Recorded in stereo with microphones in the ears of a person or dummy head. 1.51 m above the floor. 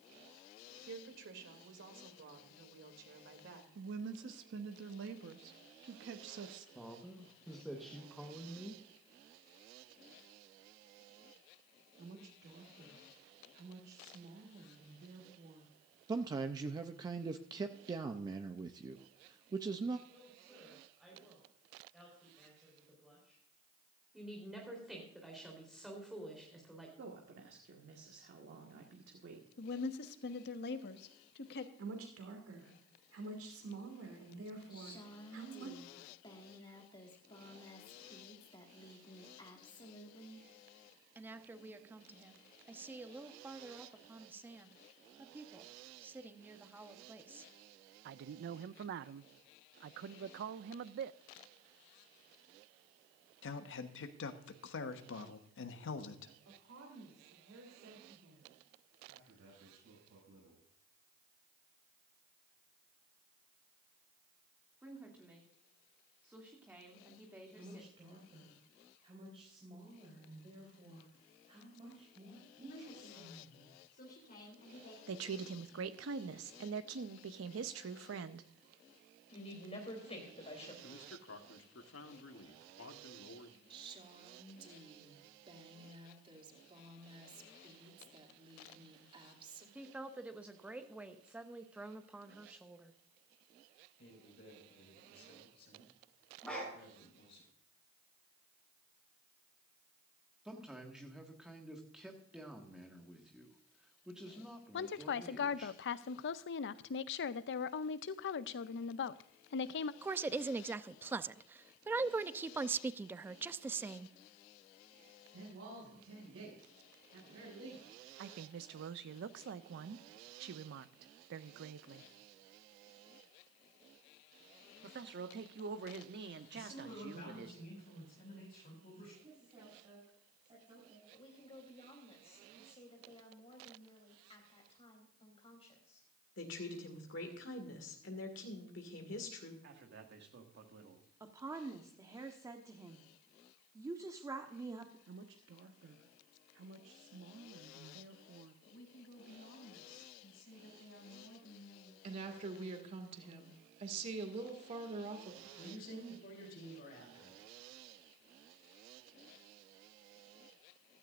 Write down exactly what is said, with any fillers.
Here Patricia was also brought in a wheelchair by Beth. The women suspended their labors to catch such... Father, is that you calling me? Much darker, much smaller, and therefore... Sometimes you have a kind of kept-down manner with you, which is not... I will, Elsie answered with a blush. You need never think that I shall be so foolish as to like go up and ask your missus how long I be to wait. The women suspended their labors to catch... How much darker, how much smaller, and therefore... How much... Banging out those bomb-ass keys that leave me absolutely... And after we are come to him, I see a little farther up upon the sand a people sitting near the hollow place. I didn't know him from Adam. I couldn't recall him a bit. Count had picked up the claret bottle and held it. Upon this, the hare said to him. After that, they spoke but little. Bring her to me. So she came, and he bade her sit. How much smaller, and therefore, how much more interesting. So she came, and he bade... They treated him with great kindness, and their king became his true friend. You need never think that I shall... Mister Crocker's profound relief, Fontaine Lord... Sean Dean, banging out those bomb-ass beads that leave me absolutely... He felt that it was a great weight suddenly thrown upon her shoulder. Sometimes you have a kind of kept-down manner with you, which is not... Once or twice a guard boat passed them closely enough to make sure that there were only two colored children in the boat, and they came up... Of course it isn't exactly pleasant, but I'm going to keep on speaking to her just the same. Ten walls and ten gates, at the very least. I think Mister Rozier looks like one, she remarked, very gravely. Professor will take you over his knee and chastise you with his... We can go beyond this and say that they are more than merely, at that time, unconscious. They treated him with great kindness, and their king became his true... After that, they spoke but little. Upon this, the hare said to him, You just wrap me up... How much darker, how much smaller, and therefore, we can go beyond this and say that they are more than merely... And after we are come to him, I see a little farther off of... Are you singing for your team or after?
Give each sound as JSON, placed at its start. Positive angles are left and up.
{"t": 0.9, "sound": "a woman speaking", "side_deg": -80, "distance_m": 2.5}
{"t": 3.8, "sound": "a woman speaking", "side_deg": -80, "distance_m": 1.2}
{"t": 6.8, "sound": "a man speaking", "side_deg": 5, "distance_m": 1.2}
{"t": 12.0, "sound": "a woman speaking", "side_deg": -60, "distance_m": 2.5}
{"t": 16.1, "sound": "a man speaking", "side_deg": -30, "distance_m": 0.6}
{"t": 20.1, "sound": "a woman speaking", "side_deg": 5, "distance_m": 4.5}
{"t": 24.1, "sound": "a woman speaking", "side_deg": 5, "distance_m": 3.5}
{"t": 27.0, "sound": "a woman speaking", "side_deg": -55, "distance_m": 1.7}
{"t": 29.6, "sound": "a woman speaking", "side_deg": 65, "distance_m": 1.3}
{"t": 31.8, "sound": "a woman speaking", "side_deg": -75, "distance_m": 3.0}
{"t": 34.7, "sound": "a woman speaking", "side_deg": 30, "distance_m": 1.9}
{"t": 41.1, "sound": "a woman speaking", "side_deg": -20, "distance_m": 1.1}
{"t": 48.0, "sound": "a man speaking", "side_deg": -50, "distance_m": 0.5}
{"t": 53.4, "sound": "a man speaking", "side_deg": 75, "distance_m": 1.3}
{"t": 56.5, "sound": "a woman speaking", "side_deg": -80, "distance_m": 3.5}
{"t": 59.1, "sound": "a man speaking", "side_deg": -80, "distance_m": 6.5}
{"t": 64.8, "sound": "a woman speaking", "side_deg": -5, "distance_m": 2.5}
{"t": 67.5, "sound": "a woman speaking", "side_deg": -25, "distance_m": 4.0}
{"t": 72.7, "sound": "a woman speaking", "side_deg": 55, "distance_m": 3.5}
{"t": 75.1, "sound": "a woman speaking", "side_deg": -65, "distance_m": 0.8}
{"t": 79.3, "sound": "a woman speaking", "side_deg": 40, "distance_m": 3.5}
{"t": 80.8, "sound": "a man speaking", "side_deg": 80, "distance_m": 1.5}
{"t": 83.7, "sound": "a woman speaking", "side_deg": -35, "distance_m": 2.5}
{"t": 89.8, "sound": "a woman speaking", "side_deg": -5, "distance_m": 1.0}
{"t": 94.0, "sound": "a man speaking", "side_deg": 65, "distance_m": 5.5}
{"t": 96.4, "sound": "a dog barking", "side_deg": 10, "distance_m": 8.0}
{"t": 100.5, "sound": "a man speaking", "side_deg": 5, "distance_m": 1.8}
{"t": 104.7, "sound": "a woman speaking", "side_deg": 70, "distance_m": 0.7}
{"t": 110.0, "sound": "a woman speaking", "side_deg": -15, "distance_m": 0.5}
{"t": 115.3, "sound": "a man speaking", "side_deg": -65, "distance_m": 6.5}
{"t": 118.2, "sound": "a woman speaking", "side_deg": -60, "distance_m": 0.7}
{"t": 124.8, "sound": "a man speaking", "side_deg": -50, "distance_m": 1.0}
{"t": 126.5, "sound": "a man speaking", "side_deg": 55, "distance_m": 7.5}
{"t": 129.2, "sound": "a woman speaking", "side_deg": -25, "distance_m": 8.0}
{"t": 131.1, "sound": "a woman speaking", "side_deg": 35, "distance_m": 3.5}
{"t": 136.4, "sound": "a woman speaking", "side_deg": 75, "distance_m": 2.0}
{"t": 139.6, "sound": "a man speaking", "side_deg": -50, "distance_m": 1.8}
{"t": 141.2, "sound": "a woman speaking", "side_deg": -15, "distance_m": 1.2}
{"t": 145.1, "sound": "a woman speaking", "side_deg": -65, "distance_m": 1.0}
{"t": 148.7, "sound": "a woman speaking", "side_deg": 80, "distance_m": 6.5}
{"t": 152.0, "sound": "a woman speaking", "side_deg": -45, "distance_m": 2.0}
{"t": 155.6, "sound": "a man speaking", "side_deg": 55, "distance_m": 5.0}